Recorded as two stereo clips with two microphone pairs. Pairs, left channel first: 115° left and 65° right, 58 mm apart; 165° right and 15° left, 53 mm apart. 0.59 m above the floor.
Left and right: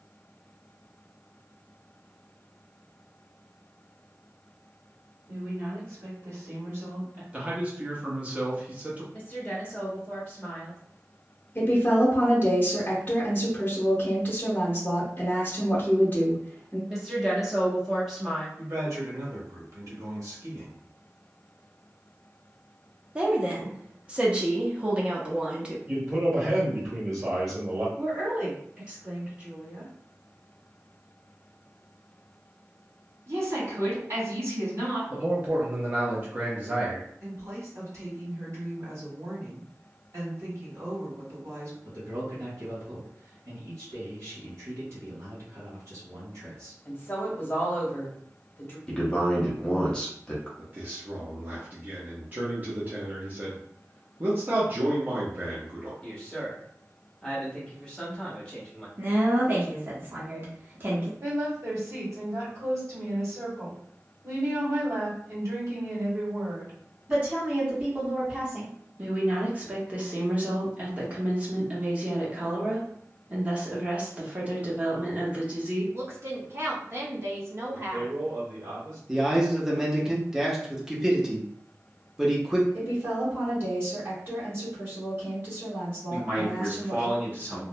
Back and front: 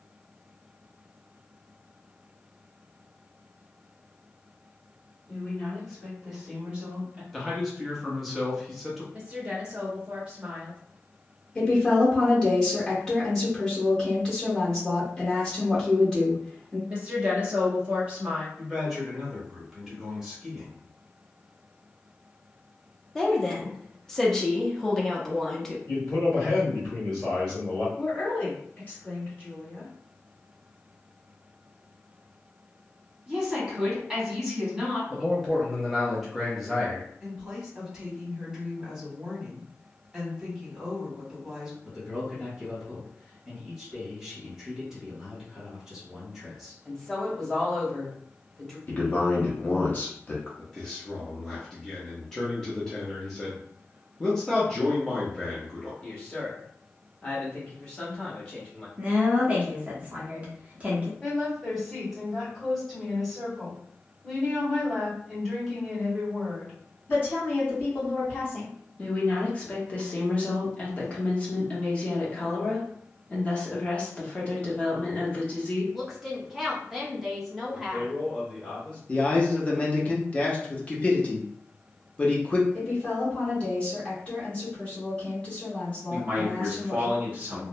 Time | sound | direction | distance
5.3 | a woman speaking | 95° right | 1.5 m
7.3 | a man speaking | 70° right | 0.7 m
9.1 | a woman speaking | 75° left | 0.8 m
11.6 | a woman speaking | 120° left | 0.7 m
16.9 | a woman speaking | 15° left | 1.1 m
18.6 | a man speaking | 70° right | 1.4 m
23.1 | a woman speaking | 95° right | 0.6 m
25.9 | a man speaking | 105° right | 1.7 m
28.0 | a woman speaking | 120° right | 2.0 m
33.3 | a woman speaking | 65° right | 1.8 m
35.1 | a man speaking | 70° right | 0.6 m
37.2 | a woman speaking | 65° right | 1.6 m
41.9 | a man speaking | 60° right | 1.6 m
46.9 | a woman speaking | 120° left | 1.0 m
48.9 | a man speaking | 175° left | 0.9 m
50.6 | a man speaking | 85° right | 0.6 m
56.0 | a man speaking | 170° left | 0.9 m
59.0 | a woman speaking | 35° right | 0.8 m
61.2 | a woman speaking | 80° right | 1.8 m
67.1 | a woman speaking | 125° right | 1.6 m
69.0 | a woman speaking | 115° right | 0.9 m
75.9 | a woman speaking | 70° right | 0.8 m
77.7 | a man speaking | 95° right | 1.5 m
79.1 | a man speaking | 135° right | 0.6 m
82.7 | a woman speaking | 100° right | 1.5 m
86.1 | a man speaking | 35° right | 1.1 m